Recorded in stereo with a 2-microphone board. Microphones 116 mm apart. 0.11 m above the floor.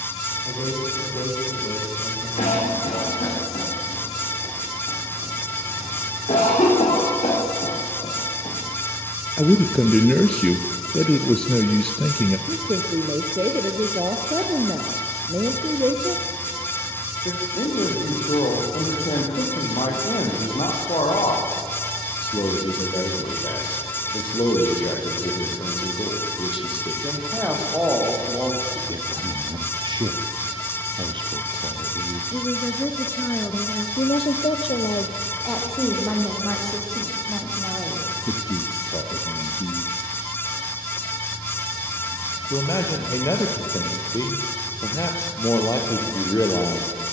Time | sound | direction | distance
0.4 | a man speaking | 60° left (ahead or behind) | 9.5 m
2.4 | a cough | 75° left (ahead or behind) | 8.5 m
9.4 | a man speaking | 5° left (ahead or behind) | 1.4 m
12.5 | a woman speaking | 30° right (ahead or behind) | 1.8 m
17.2 | a man speaking | 60° left (ahead or behind) | 6.5 m
22.2 | a man speaking | 45° left (ahead or behind) | 4 m
27.0 | a man speaking | 15° right (ahead or behind) | 6 m
28.9 | a man speaking | 45° right (ahead or behind) | 2.5 m
32.3 | a woman speaking | 25° left (ahead or behind) | 1.8 m
34.0 | a woman speaking | 60° left (ahead or behind) | 2.5 m
35.4 | a woman speaking | 5° left (ahead or behind) | 5.5 m
38.3 | a man speaking | 30° left (ahead or behind) | 1.9 m
42.5 | a man speaking | 30° left (ahead or behind) | 3 m